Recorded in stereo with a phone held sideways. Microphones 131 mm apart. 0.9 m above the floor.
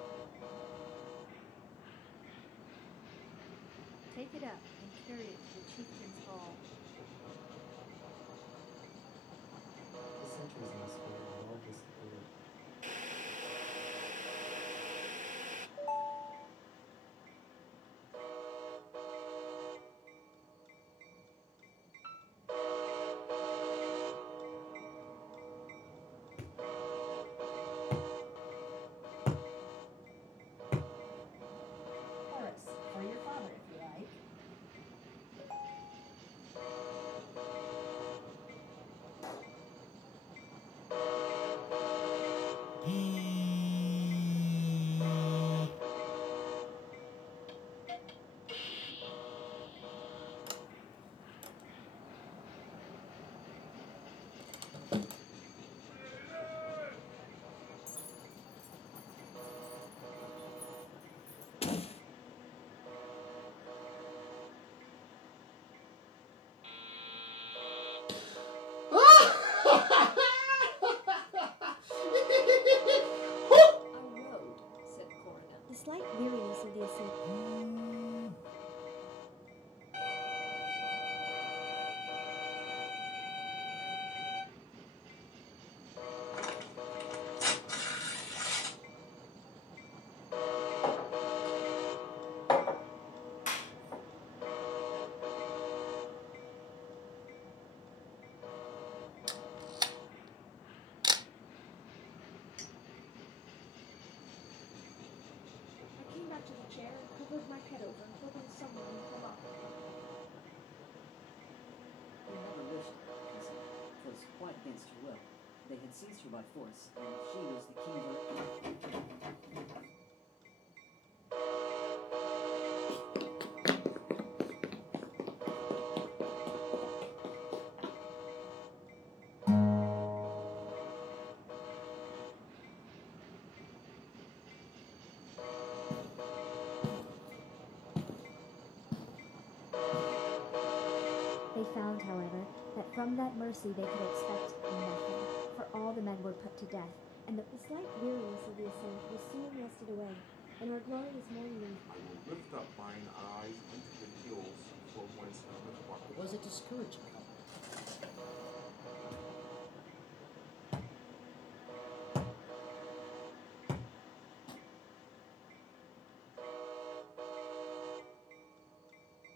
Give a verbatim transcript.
Take it up and carry it to the chieftain's hall. The sentries must be all disappeared. Slight weariness of the ascent. To the chair and covered my head over, hoping someone would come up. They never wished her, he said. It was quite against her will. They had seized her by force, and she was the king of her... They found, however, that from that mercy they could expect nothing, for all the men were put to death, and that the slight weariness of the ascent was soon wasted away, and our glorious morning... I will lift up mine eyes into the hills, from whence cometh my help. It was a discouraging help.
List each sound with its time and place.
4.1 s a woman speaking: 10° right (ahead or behind), 1.2 m
10.2 s a man speaking: 65° right (ahead or behind), 4.5 m
12.8 s boiling: 80° right, 0.7 m
15.8 s a ringtone: 35° left (ahead or behind), 2 m
22.0 s a piano: 20° right (ahead or behind), 1.8 m
26.4 s a thud: 60° left (ahead or behind), 3.5 m
32.3 s a woman speaking: 20° right (ahead or behind), 5 m
35.4 s a ringtone: 20° left (ahead or behind), 3 m
39.2 s a pop: 25° left (ahead or behind), 0.5 m
42.8 s a phone buzzing: 65° left (ahead or behind), 0.5 m
47.5 s a hiss: 75° left (ahead or behind), 3.5 m
50.5 s a sliding door: 40° right (ahead or behind), 0.8 m
55.9 s singing: 20° right (ahead or behind), 2.5 m
57.9 s keys jangling: 55° right (ahead or behind), 4 m
61.6 s a door slam: 50° left (ahead or behind), 0.8 m
66.6 s a buzzer: 60° right (ahead or behind), 1.6 m
68.1 s laughter: 40° right (ahead or behind), 2.0 m
73.9 s a woman speaking: 50° left (ahead or behind), 1.8 m
75.7 s a woman speaking: 50° right (ahead or behind), 0.5 m
77.2 s a phone buzzing: 20° left (ahead or behind), 0.8 m
79.9 s a violin: 70° right (ahead or behind), 3 m
86.3 s tearing paper: 25° left (ahead or behind), 3 m
90.8 s a clink: 35° left (ahead or behind), 3.5 m
93.5 s a clap: 80° left, 3.5 m
99.3 s a camera shutter: 30° right (ahead or behind), 0.7 m
102.6 s a clink: 80° right, 4.5 m
106.0 s a woman speaking: 50° left (ahead or behind), 1.4 m
112.3 s a man speaking: 65° left (ahead or behind), 1.3 m
118.3 s a rattle: 70° right (ahead or behind), 4.5 m
122.9 s running footsteps: 50° left (ahead or behind), 1.4 m; by 127.9 s 55° right (ahead or behind), 3 m
129.5 s a guitar: 20° right (ahead or behind), 5 m
135.9 s footsteps: 60° right (ahead or behind), 1.9 m; by 140.2 s 50° left (ahead or behind), 2.5 m
141.6 s a woman speaking: 25° left (ahead or behind), 0.6 m
147.5 s a woman speaking: 45° right (ahead or behind), 0.6 m
151.9 s a man speaking: 20° right (ahead or behind), 2.5 m
156.1 s a man speaking: 40° left (ahead or behind), 1.3 m
157.5 s cutlery clinking: 25° right (ahead or behind), 2.5 m
159.1 s a thud: 45° right (ahead or behind), 4 m
164.3 s a drawer: 40° left (ahead or behind), 1.6 m